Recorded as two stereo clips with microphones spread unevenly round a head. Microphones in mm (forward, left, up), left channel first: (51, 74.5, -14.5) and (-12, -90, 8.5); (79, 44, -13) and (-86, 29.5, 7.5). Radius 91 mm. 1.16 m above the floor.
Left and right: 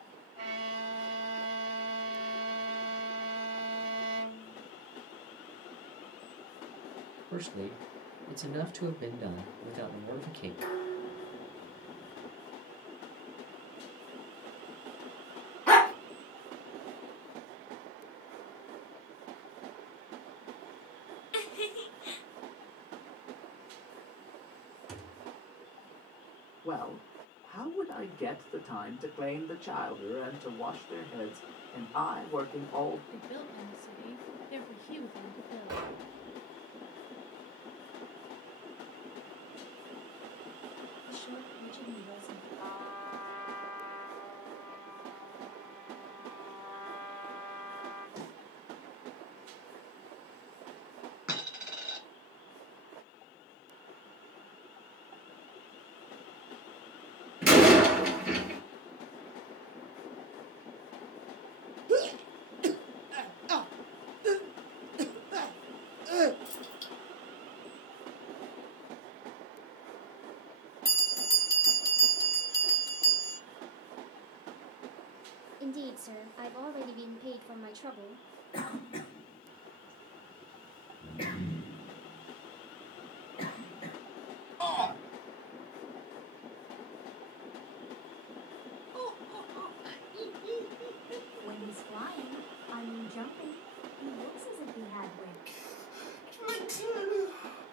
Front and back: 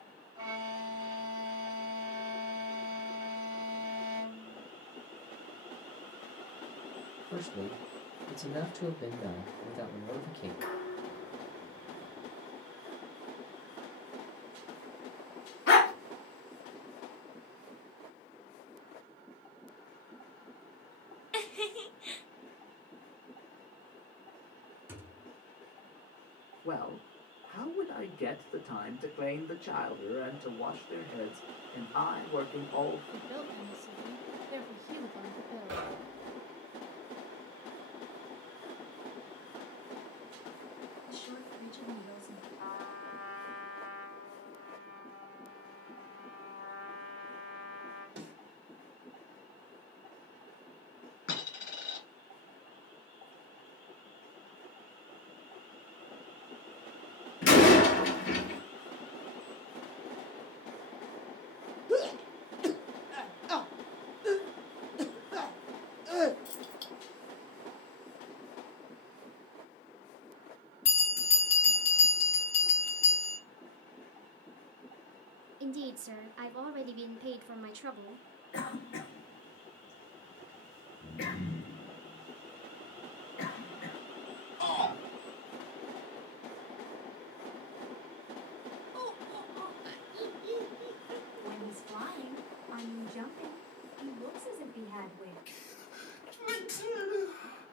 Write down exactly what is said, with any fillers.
Firstly, it's enough to have been done without mortification. Well, how would I get the time to clean the chowder and to wash their heads, and I working all... The buildings, City. They're for you then to build. The short reach of needles and... Indeed, sir. I've already been paid for my trouble. Oh! When he's flying, I mean jumping, he looks as if he had wings.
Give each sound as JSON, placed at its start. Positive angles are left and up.
{"t": 0.3, "sound": "a violin", "azimuth_deg": -130, "distance_m": 1.2}
{"t": 7.3, "sound": "a man speaking", "azimuth_deg": -70, "distance_m": 0.7}
{"t": 10.6, "sound": "dishes clattering", "azimuth_deg": 10, "distance_m": 2.0}
{"t": 15.7, "sound": "a dog barking", "azimuth_deg": -15, "distance_m": 3.0}
{"t": 21.3, "sound": "a giggle", "azimuth_deg": 95, "distance_m": 0.7}
{"t": 24.9, "sound": "a thud", "azimuth_deg": 175, "distance_m": 1.1}
{"t": 26.6, "sound": "a man speaking", "azimuth_deg": 0, "distance_m": 3.0}
{"t": 33.1, "sound": "a woman speaking", "azimuth_deg": 110, "distance_m": 0.6}
{"t": 35.7, "sound": "knocking", "azimuth_deg": 175, "distance_m": 1.3}
{"t": 41.1, "sound": "a woman speaking", "azimuth_deg": 15, "distance_m": 2.5}
{"t": 42.6, "sound": "a trumpet", "azimuth_deg": 0, "distance_m": 3.0}
{"t": 48.2, "sound": "a snare drum", "azimuth_deg": 180, "distance_m": 1.5}
{"t": 51.3, "sound": "a dropped coin", "azimuth_deg": -30, "distance_m": 2.5}
{"t": 57.4, "sound": "a door slam", "azimuth_deg": -25, "distance_m": 3.0}
{"t": 61.9, "sound": "a shout", "azimuth_deg": -80, "distance_m": 0.5}
{"t": 66.5, "sound": "keys jangling", "azimuth_deg": 20, "distance_m": 2.5}
{"t": 70.8, "sound": "a bell", "azimuth_deg": -5, "distance_m": 2.5}
{"t": 75.6, "sound": "a woman speaking", "azimuth_deg": 175, "distance_m": 0.5}
{"t": 78.5, "sound": "a cough", "azimuth_deg": 10, "distance_m": 1.9}
{"t": 84.6, "sound": "a shout", "azimuth_deg": -10, "distance_m": 2.5}
{"t": 88.9, "sound": "laughter", "azimuth_deg": 165, "distance_m": 1.1}
{"t": 91.4, "sound": "a woman speaking", "azimuth_deg": 140, "distance_m": 1.8}
{"t": 95.5, "sound": "a sneeze", "azimuth_deg": 5, "distance_m": 3.0}